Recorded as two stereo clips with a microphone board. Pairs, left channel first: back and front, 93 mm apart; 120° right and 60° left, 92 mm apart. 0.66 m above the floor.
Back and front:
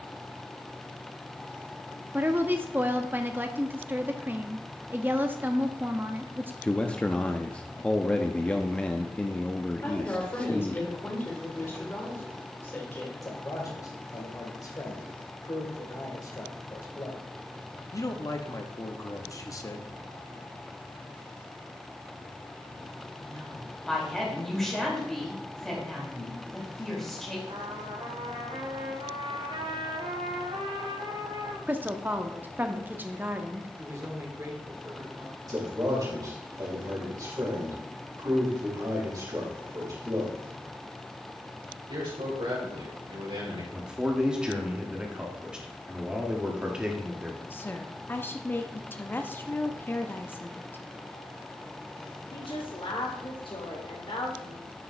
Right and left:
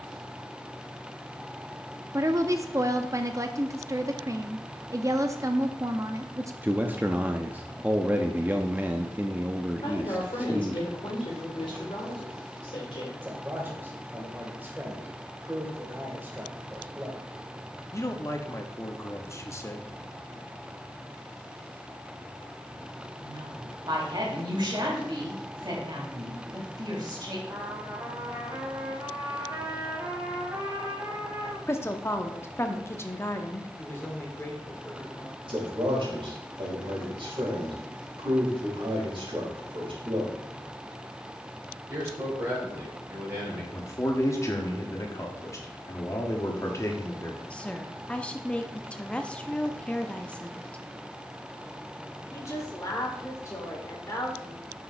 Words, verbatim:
Butter will be spoiled by neglecting to stir the cream. A yellow scum will form on it, which... To Western eyes, already the young men in the older East seemed... been acquainted with Mister Rogers, said James. Rogers, I'm Artie's friend, proved that I had struck first blood. You don't like my poor girl, she said. By heaven, you shan't be, said Anthony, the fierce shape. Crystal followed from the kitchen garden. He was only grateful for her love. Said Rogers, having had his friend, proved that I had struck first blood. Here spoke rapidly, and with animation. When four days' journey had been accomplished, and while they were partaking of their... Sir, I should make a terrestrial paradise of it. He just laughed with joy at Malcolm.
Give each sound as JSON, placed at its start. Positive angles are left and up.
{"t": 2.1, "sound": "a woman speaking", "azimuth_deg": 55, "distance_m": 0.6}
{"t": 6.6, "sound": "a man speaking", "azimuth_deg": 115, "distance_m": 0.5}
{"t": 9.8, "sound": "a woman speaking", "azimuth_deg": -115, "distance_m": 2.5}
{"t": 13.2, "sound": "a man speaking", "azimuth_deg": 130, "distance_m": 1.9}
{"t": 17.9, "sound": "a man speaking", "azimuth_deg": -155, "distance_m": 0.9}
{"t": 23.2, "sound": "a woman speaking", "azimuth_deg": 95, "distance_m": 3.0}
{"t": 27.5, "sound": "a trumpet", "azimuth_deg": 5, "distance_m": 1.6}
{"t": 31.7, "sound": "a woman speaking", "azimuth_deg": -65, "distance_m": 0.8}
{"t": 33.8, "sound": "a man speaking", "azimuth_deg": -55, "distance_m": 1.9}
{"t": 35.5, "sound": "a man speaking", "azimuth_deg": 45, "distance_m": 3.5}
{"t": 41.9, "sound": "a man speaking", "azimuth_deg": 0, "distance_m": 3.0}
{"t": 43.7, "sound": "a man speaking", "azimuth_deg": -75, "distance_m": 1.5}
{"t": 47.5, "sound": "a woman speaking", "azimuth_deg": -175, "distance_m": 0.7}
{"t": 52.3, "sound": "a woman speaking", "azimuth_deg": -170, "distance_m": 2.5}